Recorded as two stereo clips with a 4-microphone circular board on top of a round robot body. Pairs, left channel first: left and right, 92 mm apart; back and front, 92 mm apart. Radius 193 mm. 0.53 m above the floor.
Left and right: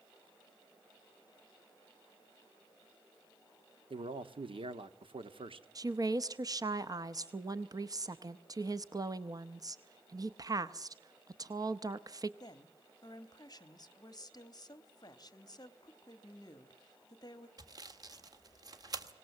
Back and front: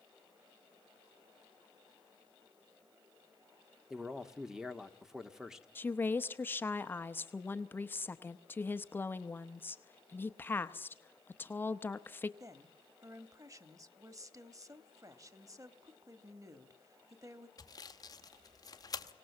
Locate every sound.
3.9 s a man speaking: 85° right, 1.6 m
5.8 s a woman speaking: 120° right, 1.1 m
12.4 s a woman speaking: 50° left, 1.4 m
17.6 s sawing: 135° right, 1.7 m